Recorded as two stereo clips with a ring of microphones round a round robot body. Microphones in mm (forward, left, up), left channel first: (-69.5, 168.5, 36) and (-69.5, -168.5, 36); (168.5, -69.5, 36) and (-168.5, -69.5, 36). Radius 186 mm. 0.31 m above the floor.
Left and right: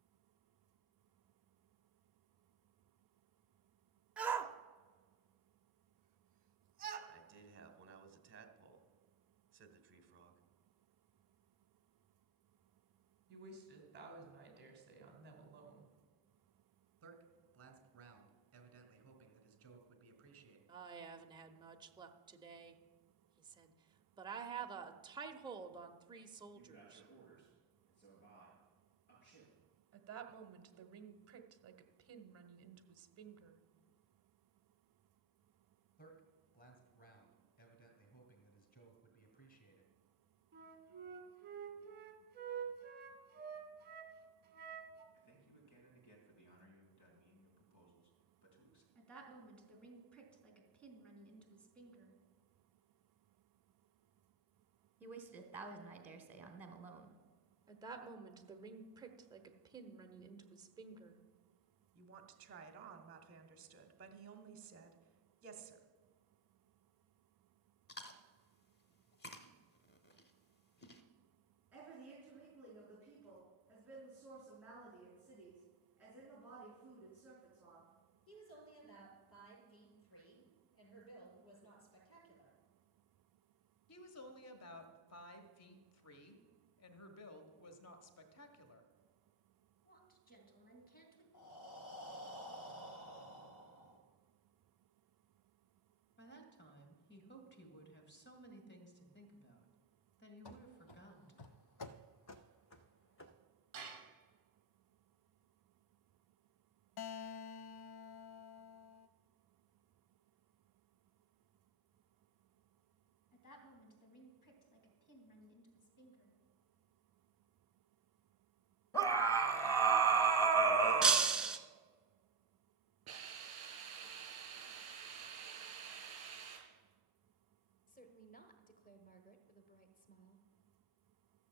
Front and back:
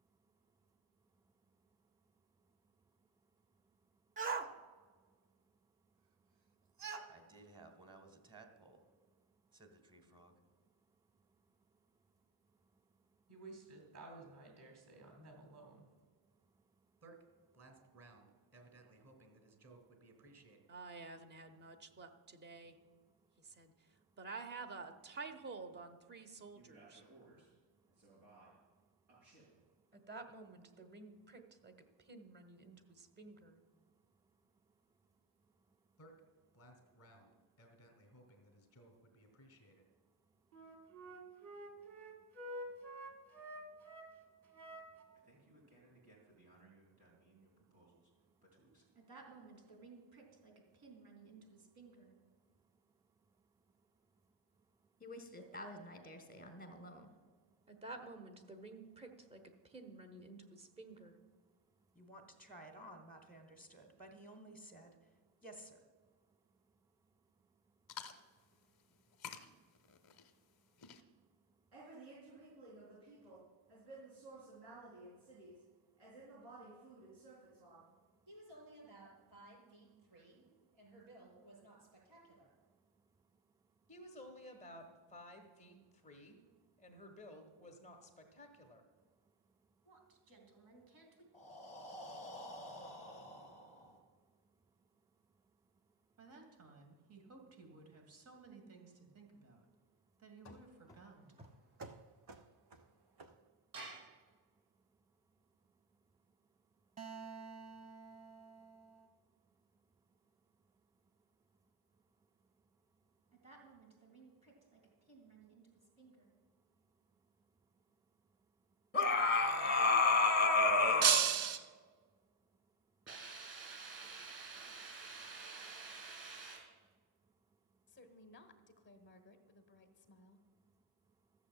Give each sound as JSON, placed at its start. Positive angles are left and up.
{"t": 4.2, "sound": "a shout", "azimuth_deg": -170, "distance_m": 1.0}
{"t": 7.1, "sound": "a man speaking", "azimuth_deg": -115, "distance_m": 1.7}
{"t": 13.3, "sound": "a woman speaking", "azimuth_deg": -145, "distance_m": 3.0}
{"t": 17.0, "sound": "a man speaking", "azimuth_deg": -135, "distance_m": 3.0}
{"t": 20.7, "sound": "a woman speaking", "azimuth_deg": -155, "distance_m": 1.1}
{"t": 26.5, "sound": "a man speaking", "azimuth_deg": 150, "distance_m": 6.0}
{"t": 29.9, "sound": "a woman speaking", "azimuth_deg": -125, "distance_m": 1.5}
{"t": 36.0, "sound": "a man speaking", "azimuth_deg": 35, "distance_m": 1.7}
{"t": 40.5, "sound": "a flute", "azimuth_deg": -150, "distance_m": 2.5}
{"t": 45.1, "sound": "a man speaking", "azimuth_deg": 115, "distance_m": 3.0}
{"t": 49.0, "sound": "a woman speaking", "azimuth_deg": 175, "distance_m": 3.5}
{"t": 55.0, "sound": "a woman speaking", "azimuth_deg": -10, "distance_m": 1.3}
{"t": 57.7, "sound": "a woman speaking", "azimuth_deg": -150, "distance_m": 1.3}
{"t": 62.0, "sound": "a woman speaking", "azimuth_deg": -80, "distance_m": 1.3}
{"t": 67.9, "sound": "chewing", "azimuth_deg": 35, "distance_m": 0.8}
{"t": 71.7, "sound": "a woman speaking", "azimuth_deg": -175, "distance_m": 5.5}
{"t": 78.3, "sound": "a woman speaking", "azimuth_deg": 140, "distance_m": 6.5}
{"t": 83.9, "sound": "a woman speaking", "azimuth_deg": 65, "distance_m": 1.2}
{"t": 89.8, "sound": "a woman speaking", "azimuth_deg": 150, "distance_m": 3.5}
{"t": 91.3, "sound": "breathing", "azimuth_deg": 65, "distance_m": 2.0}
{"t": 96.2, "sound": "a woman speaking", "azimuth_deg": 140, "distance_m": 2.5}
{"t": 100.5, "sound": "running footsteps", "azimuth_deg": 55, "distance_m": 0.8}
{"t": 103.7, "sound": "dishes clattering", "azimuth_deg": -145, "distance_m": 7.0}
{"t": 107.0, "sound": "a guitar", "azimuth_deg": 110, "distance_m": 0.6}
{"t": 113.3, "sound": "a woman speaking", "azimuth_deg": 110, "distance_m": 3.0}
{"t": 118.9, "sound": "a scream", "azimuth_deg": 20, "distance_m": 1.5}
{"t": 121.0, "sound": "breaking glass", "azimuth_deg": -175, "distance_m": 1.2}
{"t": 123.1, "sound": "a hiss", "azimuth_deg": -125, "distance_m": 4.5}
{"t": 127.9, "sound": "a woman speaking", "azimuth_deg": 35, "distance_m": 1.1}